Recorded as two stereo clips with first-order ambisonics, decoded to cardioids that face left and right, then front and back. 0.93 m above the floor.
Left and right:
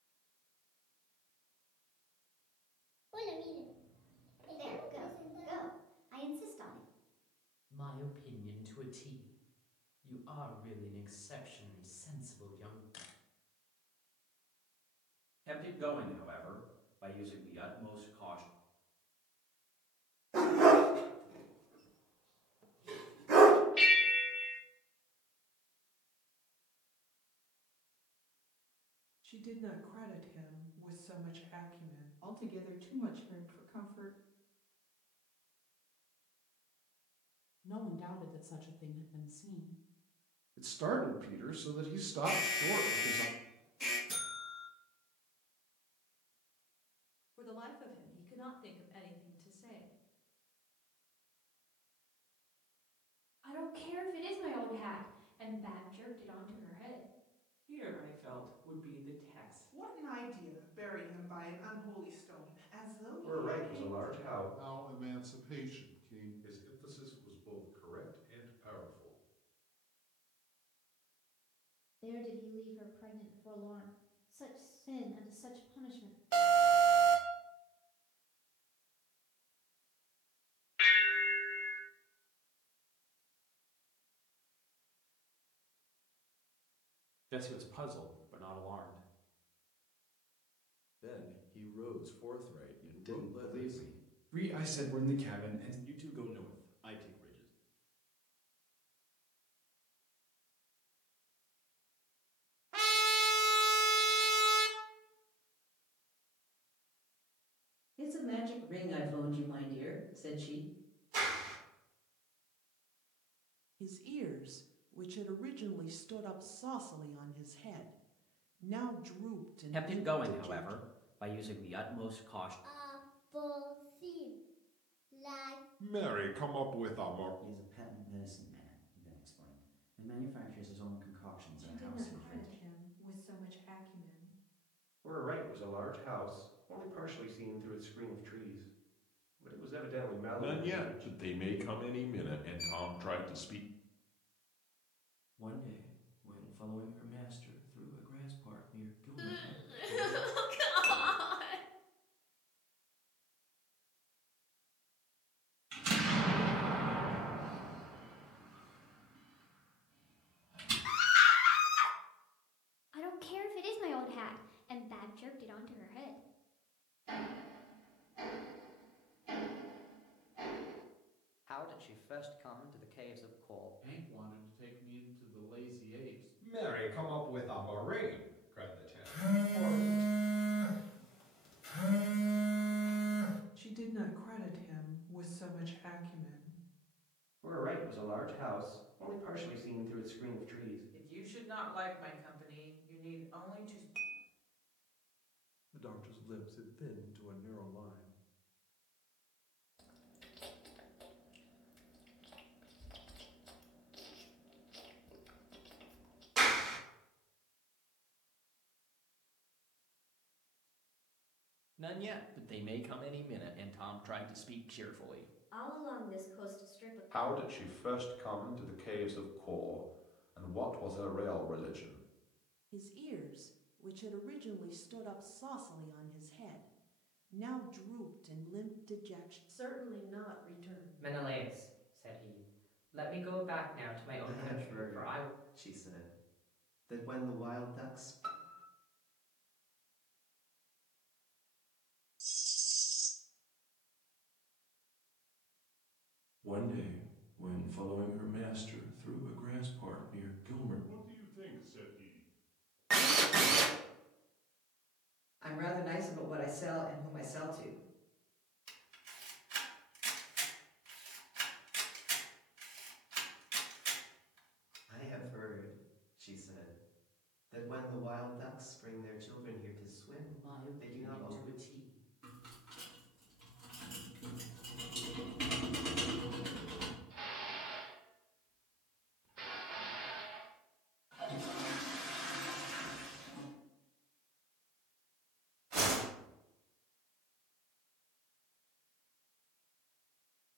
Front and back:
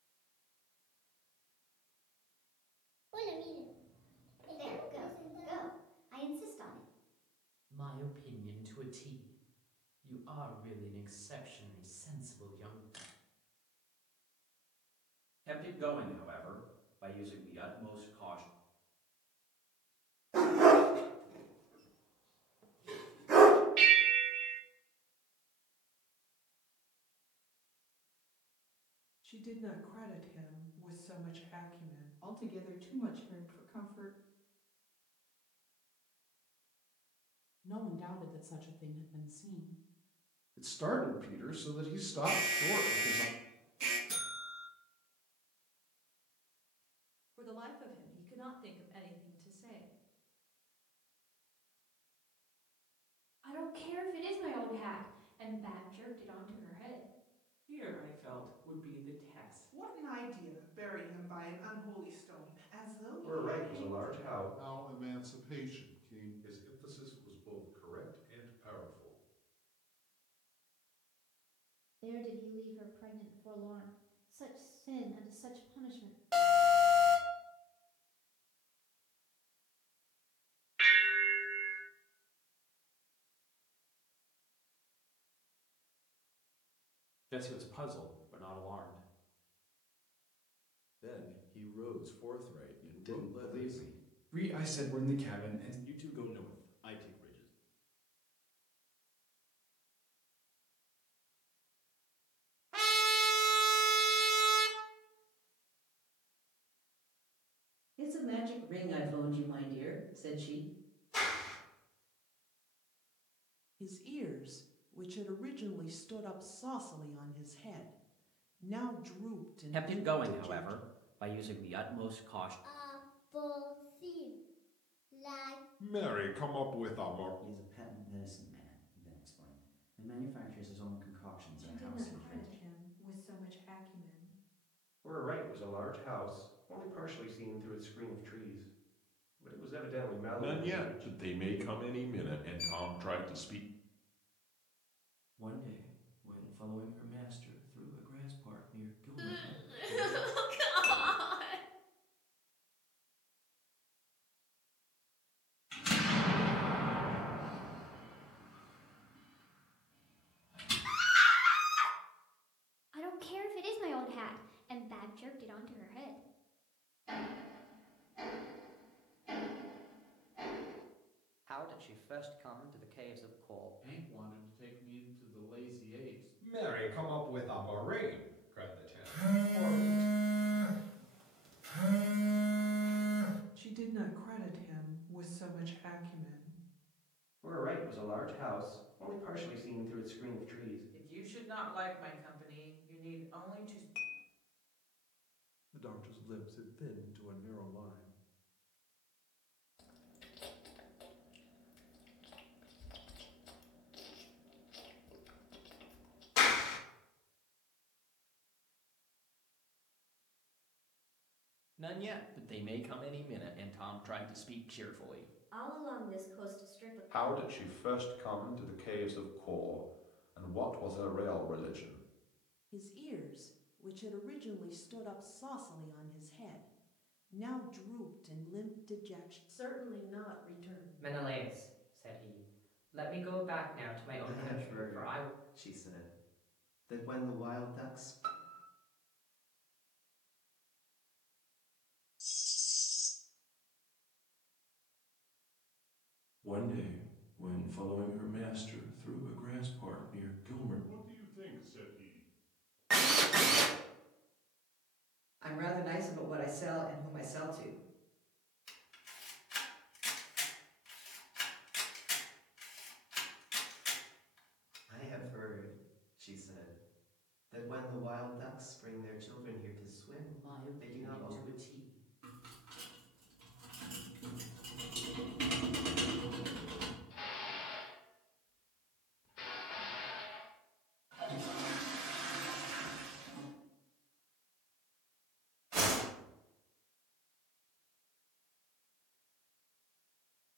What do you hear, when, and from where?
3.1 s a child speaking: 175° right, 0.7 m; by 5.6 s 135° right, 2.5 m
4.6 s a woman speaking: 115° right, 1.8 m
7.7 s a woman speaking: 140° left, 1.2 m
12.9 s a camera shutter: 95° left, 0.7 m
15.5 s a man speaking: 135° right, 2 m
20.3 s a dog barking: 130° right, 0.9 m
23.8 s a bell: 170° left, 0.7 m
29.2 s a woman speaking: 80° right, 1.2 m
32.2 s a woman speaking: 95° right, 2 m
37.6 s a woman speaking: 55° left, 0.6 m
40.6 s a man speaking: 100° right, 0.6 m
42.2 s an alarm: straight behind, 1.0 m
44.1 s a buzzer: 130° right, 2.5 m
47.4 s a woman speaking: 120° left, 0.9 m
53.4 s a woman speaking: 160° right, 2 m
57.7 s a woman speaking: 140° right, 2.5 m
59.7 s a woman speaking: 155° right, 1.9 m
63.2 s a man speaking: 135° right, 2.5 m
64.6 s a man speaking: 120° right, 0.7 m
66.4 s a man speaking: 135° right, 2.0 m
72.0 s a woman speaking: 170° left, 0.6 m
76.3 s an alarm: 105° right, 0.9 m
80.8 s a bell: 105° left, 0.5 m
87.3 s a man speaking: 90° right, 0.8 m
91.0 s a man speaking: 50° left, 0.7 m
92.8 s a man speaking: 15° left, 0.8 m
94.3 s a man speaking: 110° right, 1.1 m
95.8 s a man speaking: 15° right, 0.9 m
102.7 s a trumpet: 125° right, 0.8 m
108.0 s a woman speaking: 160° right, 1.9 m
111.1 s a clap: 85° right, 1.9 m
113.8 s a woman speaking: 95° right, 0.6 m
119.7 s a man speaking: 175° right, 0.6 m
122.6 s singing: 25° right, 0.7 m
125.8 s a man speaking: 55° right, 0.5 m
127.4 s a man speaking: 95° right, 0.8 m
131.6 s a woman speaking: 95° right, 2 m
135.0 s a man speaking: 95° right, 1.6 m
140.4 s a man speaking: 85° left, 0.6 m
142.6 s a violin: 30° left, 0.9 m
145.4 s a man speaking: 130° left, 1.3 m
149.2 s crying: 85° left, 0.7 m
150.8 s dishes clattering: 40° right, 0.9 m
155.7 s an explosion: 85° right, 2.5 m
160.8 s a scream: 75° left, 0.5 m
162.9 s a woman speaking: 95° left, 0.6 m
167.1 s ticking: 110° right, 1.9 m
171.5 s a man speaking: 130° left, 0.6 m
173.8 s a man speaking: 85° right, 1.7 m
176.4 s a man speaking: 175° right, 2 m
179.1 s a phone buzzing: 140° left, 1.4 m
183.6 s a woman speaking: 175° right, 1.1 m
187.4 s a man speaking: 75° right, 2.0 m
190.9 s a woman speaking: 140° right, 2 m
193.9 s dishes clattering: 25° right, 0.6 m
195.7 s a man speaking: 40° left, 0.7 m
199.8 s chewing: 10° right, 0.8 m
206.4 s a clap: 20° right, 0.6 m
211.8 s a man speaking: 115° right, 0.6 m
215.5 s a woman speaking: 135° left, 0.9 m
217.1 s a man speaking: 20° left, 1.0 m
222.7 s a woman speaking: 80° right, 0.7 m
229.5 s a woman speaking: 45° right, 1.2 m
231.0 s a man speaking: 140° right, 1.6 m
234.3 s a man speaking: 5° right, 0.8 m
238.2 s a piano: 160° right, 0.5 m
242.2 s a rattle: 70° right, 0.9 m
246.4 s a man speaking: 90° right, 2 m
250.9 s a man speaking: 120° right, 1.5 m
252.9 s a drill: 125° right, 0.7 m
255.4 s a woman speaking: 175° right, 1.9 m
258.7 s a camera shutter: 75° right, 1.7 m
264.9 s a man speaking: 135° right, 2.5 m
270.4 s a woman speaking: 140° right, 1.9 m
272.2 s a rattle: 155° right, 1.9 m
277.1 s dishes clattering: 45° right, 1.1 m
281.1 s a toilet flushing: 170° right, 1.5 m
285.7 s a whoosh: 145° right, 2.5 m